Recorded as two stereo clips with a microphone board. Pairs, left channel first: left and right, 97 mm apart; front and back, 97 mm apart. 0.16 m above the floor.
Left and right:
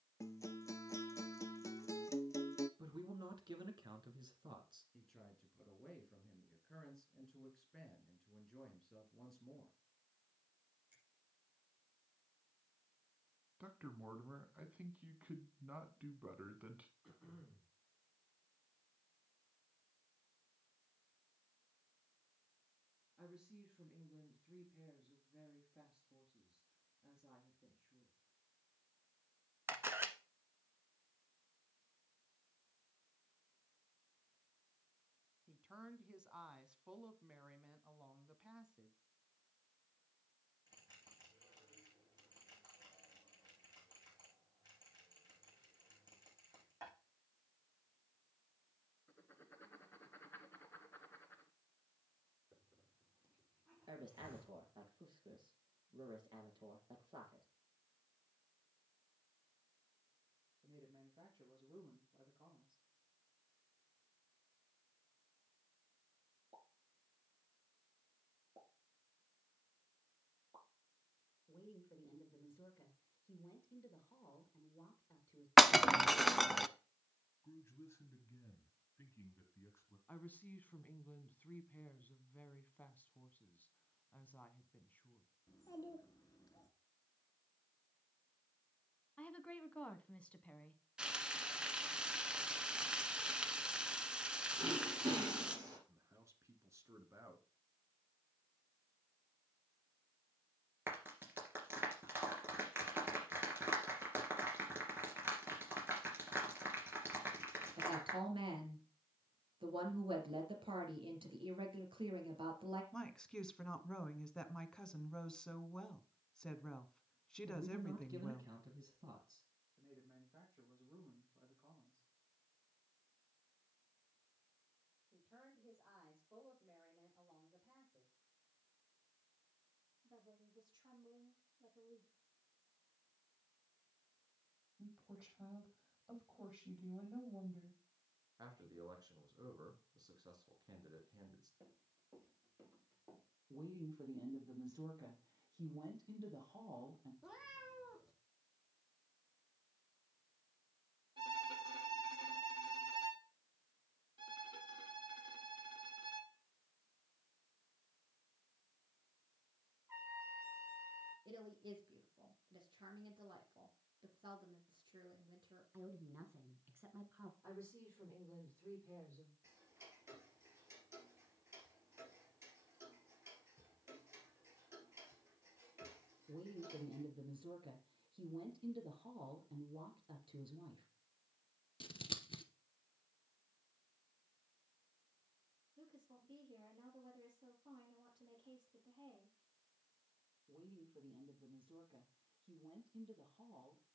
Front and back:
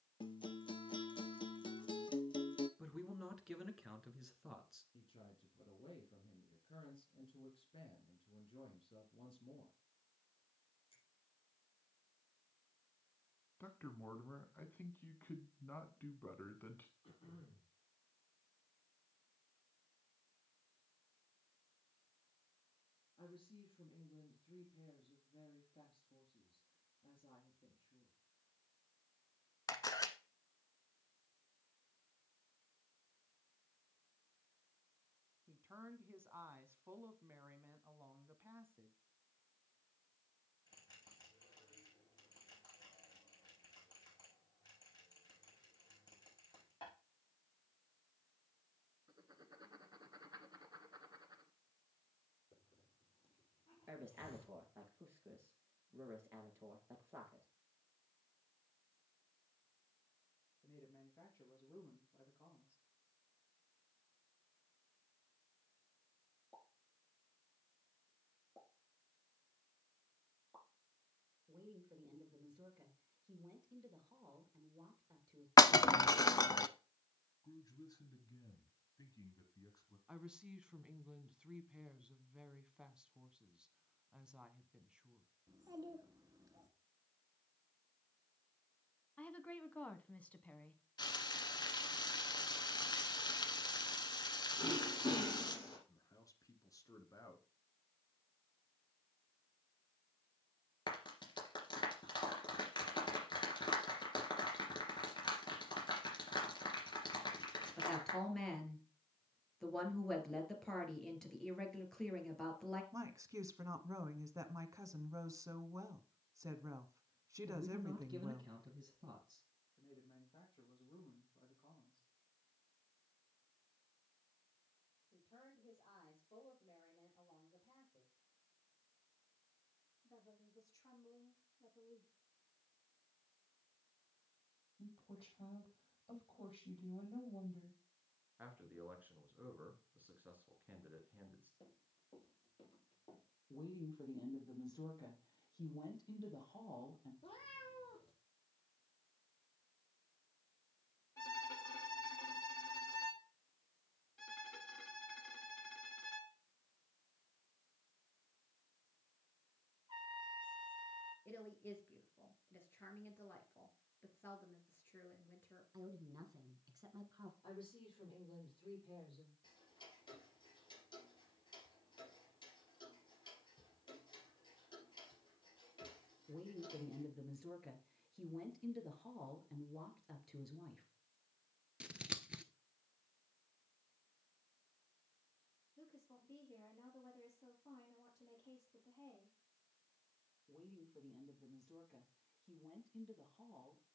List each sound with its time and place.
0.2 s a guitar: 35° left, 0.6 m
2.8 s a man speaking: 95° right, 1.8 m
4.9 s a man speaking: 5° left, 3.5 m
10.9 s a finger snap: 15° right, 5 m
13.6 s a man speaking: 40° right, 1.1 m
17.0 s throat clearing: 5° right, 5 m
23.2 s a woman speaking: 10° right, 2.5 m
29.7 s a camera shutter: 35° right, 1.1 m
35.5 s a woman speaking: 155° right, 1.1 m
40.7 s a bell: 45° right, 7 m
46.8 s tapping: 35° right, 6 m
49.1 s writing: 150° left, 1.1 m
52.5 s a hiss: 20° right, 5 m
53.9 s a woman speaking: 120° right, 3 m
60.6 s a man speaking: 60° right, 4.5 m
66.5 s a pop: 80° right, 3.5 m
71.5 s a woman speaking: 145° left, 2.5 m
75.6 s breaking glass: straight ahead, 0.5 m
77.4 s a man speaking: 35° left, 2.5 m
80.1 s a woman speaking: 115° left, 1.0 m
85.5 s a child speaking: 135° left, 1.9 m
89.2 s a woman speaking: 40° left, 1.0 m
91.0 s frying: 15° right, 1.1 m
94.6 s throat clearing: 40° right, 6.5 m
95.9 s a man speaking: 40° right, 1.6 m
100.9 s a clap: 25° right, 2.5 m
107.8 s a woman speaking: 85° right, 3 m
112.9 s a woman speaking: 170° left, 1.2 m
117.5 s a man speaking: 145° right, 3.5 m
119.8 s a man speaking: 35° right, 6 m
125.1 s a woman speaking: 15° right, 5 m
130.0 s a woman speaking: 55° right, 5 m
134.8 s a woman speaking: 15° right, 6.5 m
138.4 s a man speaking: 115° right, 2 m
141.6 s running footsteps: 35° right, 6 m; by 143.2 s 25° right, 6 m
143.5 s a woman speaking: 45° right, 3.5 m
147.2 s a cat meowing: 10° right, 2.5 m
151.2 s a violin: 60° right, 5 m
154.2 s a violin: 85° right, 1.6 m
159.9 s a trumpet: 150° right, 1.3 m
161.2 s a woman speaking: 65° right, 3 m
165.7 s a woman speaking: 145° right, 1.9 m
167.4 s a woman speaking: 35° right, 6.5 m
169.4 s ticking: 30° right, 2.5 m
176.3 s a woman speaking: 90° right, 3 m
181.8 s scissors: 100° left, 0.8 m
185.8 s a woman speaking: 60° right, 5 m
190.5 s a woman speaking: 85° right, 3.5 m